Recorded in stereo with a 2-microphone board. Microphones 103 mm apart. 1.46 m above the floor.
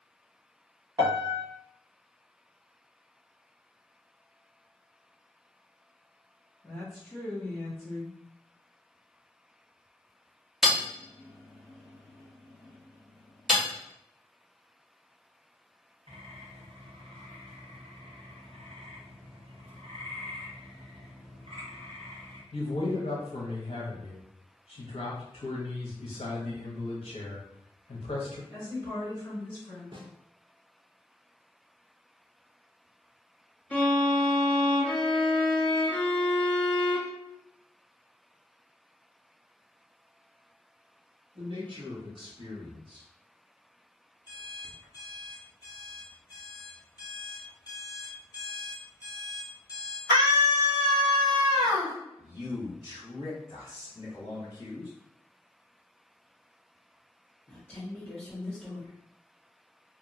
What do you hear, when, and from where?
1.0 s a piano: 40° right (ahead or behind), 1.3 m
6.6 s a woman speaking: 15° left (ahead or behind), 0.8 m
10.6 s hammering: centre (ahead or behind), 1.1 m
16.1 s a bird: 80° right, 1.0 m
22.5 s a man speaking: 75° left (ahead or behind), 0.7 m
28.5 s a woman speaking: 45° left (ahead or behind), 1.8 m
29.9 s a snare drum: 50° right (ahead or behind), 0.5 m
33.7 s a violin: 10° left (ahead or behind), 0.6 m
41.4 s a man speaking: 55° right (ahead or behind), 1.1 m
44.3 s an alarm clock: 35° left (ahead or behind), 1.2 m
50.1 s a scream: 45° right (ahead or behind), 1.1 m
52.2 s a man speaking: 40° left (ahead or behind), 1.9 m
57.5 s a woman speaking: 10° left (ahead or behind), 1.2 m